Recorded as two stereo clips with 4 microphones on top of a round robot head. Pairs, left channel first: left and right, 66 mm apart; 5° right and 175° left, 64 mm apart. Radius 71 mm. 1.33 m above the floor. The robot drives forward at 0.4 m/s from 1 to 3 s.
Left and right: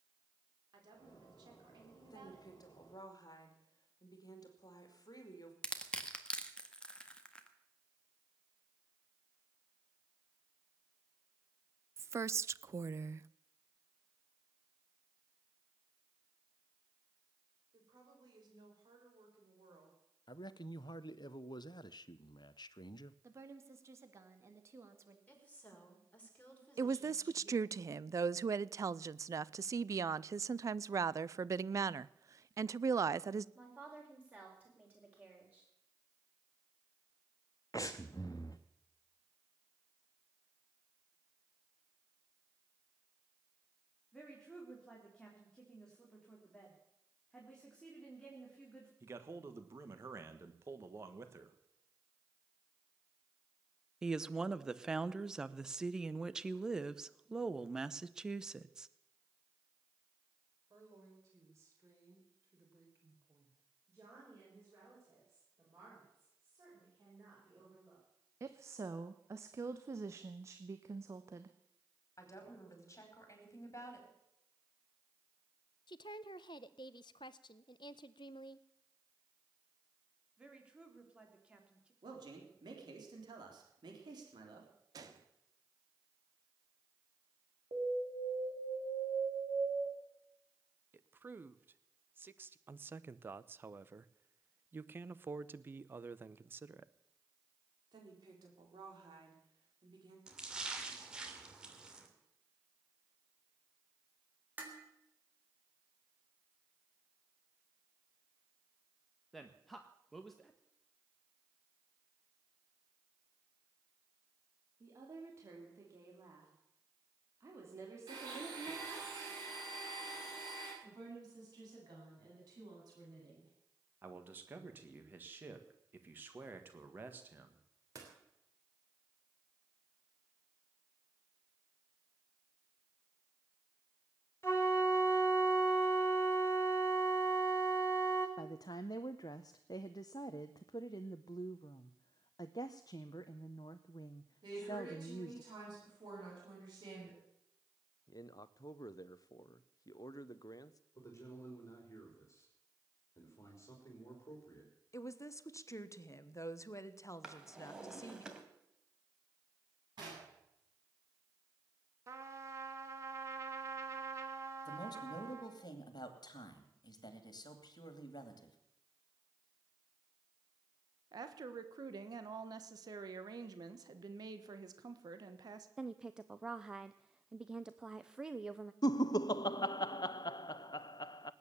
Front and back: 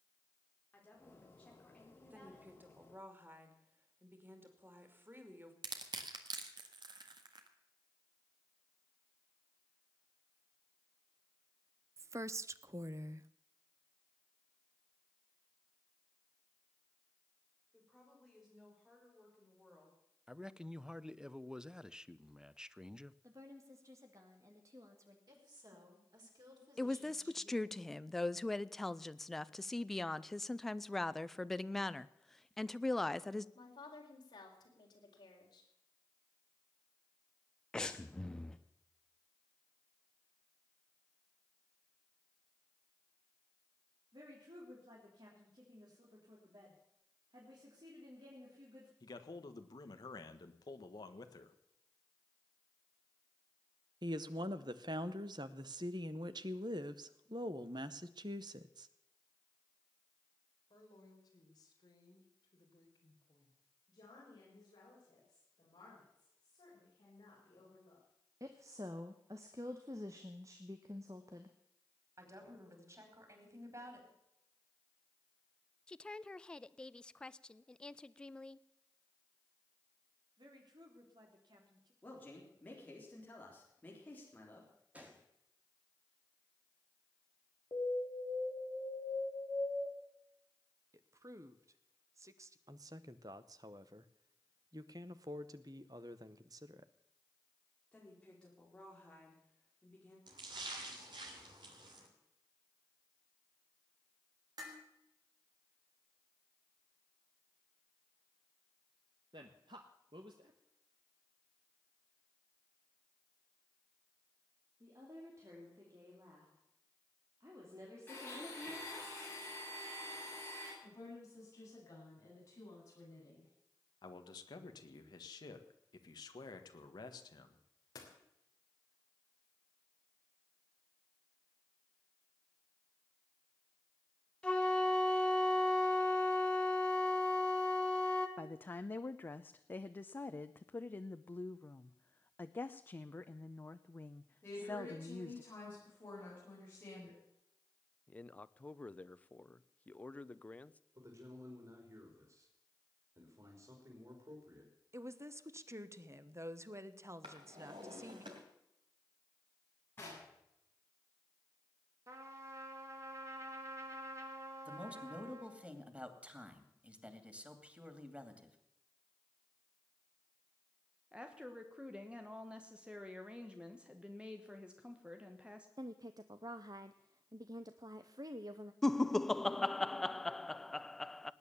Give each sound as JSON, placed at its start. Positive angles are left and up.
{"t": 0.7, "sound": "a woman speaking", "azimuth_deg": -80, "distance_m": 5.0}
{"t": 2.1, "sound": "a woman speaking", "azimuth_deg": 110, "distance_m": 2.5}
{"t": 5.6, "sound": "crushing", "azimuth_deg": 165, "distance_m": 1.7}
{"t": 12.0, "sound": "a woman speaking", "azimuth_deg": -135, "distance_m": 0.5}
{"t": 17.7, "sound": "a woman speaking", "azimuth_deg": -100, "distance_m": 5.0}
{"t": 20.3, "sound": "a man speaking", "azimuth_deg": 95, "distance_m": 0.7}
{"t": 23.2, "sound": "a woman speaking", "azimuth_deg": -135, "distance_m": 2.0}
{"t": 25.3, "sound": "a woman speaking", "azimuth_deg": 155, "distance_m": 6.0}
{"t": 26.8, "sound": "a woman speaking", "azimuth_deg": -90, "distance_m": 0.5}
{"t": 33.5, "sound": "a woman speaking", "azimuth_deg": -15, "distance_m": 4.5}
{"t": 37.7, "sound": "breathing", "azimuth_deg": 70, "distance_m": 0.7}
{"t": 44.1, "sound": "a woman speaking", "azimuth_deg": 175, "distance_m": 4.0}
{"t": 49.0, "sound": "a man speaking", "azimuth_deg": -35, "distance_m": 1.4}
{"t": 54.0, "sound": "a woman speaking", "azimuth_deg": -170, "distance_m": 0.9}
{"t": 60.7, "sound": "a woman speaking", "azimuth_deg": -35, "distance_m": 4.5}
{"t": 63.9, "sound": "a woman speaking", "azimuth_deg": -30, "distance_m": 6.5}
{"t": 68.4, "sound": "a woman speaking", "azimuth_deg": -135, "distance_m": 0.9}
{"t": 72.2, "sound": "a woman speaking", "azimuth_deg": 135, "distance_m": 5.0}
{"t": 75.9, "sound": "a woman speaking", "azimuth_deg": 70, "distance_m": 0.6}
{"t": 80.4, "sound": "a woman speaking", "azimuth_deg": -165, "distance_m": 3.5}
{"t": 82.0, "sound": "a man speaking", "azimuth_deg": -75, "distance_m": 4.0}
{"t": 84.9, "sound": "a gunshot", "azimuth_deg": -110, "distance_m": 1.4}
{"t": 87.7, "sound": "an alarm", "azimuth_deg": -70, "distance_m": 3.0}
{"t": 90.9, "sound": "a woman speaking", "azimuth_deg": -145, "distance_m": 1.0}
{"t": 92.7, "sound": "a man speaking", "azimuth_deg": -145, "distance_m": 0.8}
{"t": 97.9, "sound": "a woman speaking", "azimuth_deg": -80, "distance_m": 4.5}
{"t": 100.3, "sound": "a splash", "azimuth_deg": -165, "distance_m": 2.5}
{"t": 104.6, "sound": "dishes clattering", "azimuth_deg": -150, "distance_m": 4.0}
{"t": 109.3, "sound": "a man speaking", "azimuth_deg": 180, "distance_m": 1.2}
{"t": 114.8, "sound": "a woman speaking", "azimuth_deg": -135, "distance_m": 3.0}
{"t": 118.1, "sound": "a blender", "azimuth_deg": -70, "distance_m": 9.0}
{"t": 120.8, "sound": "a woman speaking", "azimuth_deg": -55, "distance_m": 10.0}
{"t": 124.0, "sound": "a man speaking", "azimuth_deg": -25, "distance_m": 1.7}
{"t": 128.0, "sound": "a door slam", "azimuth_deg": -40, "distance_m": 3.0}
{"t": 134.4, "sound": "a flute", "azimuth_deg": 55, "distance_m": 1.1}
{"t": 138.4, "sound": "a woman speaking", "azimuth_deg": 55, "distance_m": 0.7}
{"t": 144.4, "sound": "a woman speaking", "azimuth_deg": -60, "distance_m": 9.0}
{"t": 148.1, "sound": "a man speaking", "azimuth_deg": 65, "distance_m": 0.7}
{"t": 150.9, "sound": "a man speaking", "azimuth_deg": 135, "distance_m": 4.0}
{"t": 154.9, "sound": "a woman speaking", "azimuth_deg": 130, "distance_m": 1.2}
{"t": 157.2, "sound": "a drawer", "azimuth_deg": -165, "distance_m": 2.0}
{"t": 160.0, "sound": "knocking", "azimuth_deg": -70, "distance_m": 9.0}
{"t": 162.1, "sound": "a trumpet", "azimuth_deg": -135, "distance_m": 1.8}
{"t": 164.7, "sound": "a man speaking", "azimuth_deg": 105, "distance_m": 2.5}
{"t": 171.1, "sound": "a woman speaking", "azimuth_deg": -110, "distance_m": 1.3}
{"t": 175.8, "sound": "a woman speaking", "azimuth_deg": -165, "distance_m": 0.7}
{"t": 178.8, "sound": "laughter", "azimuth_deg": 80, "distance_m": 0.6}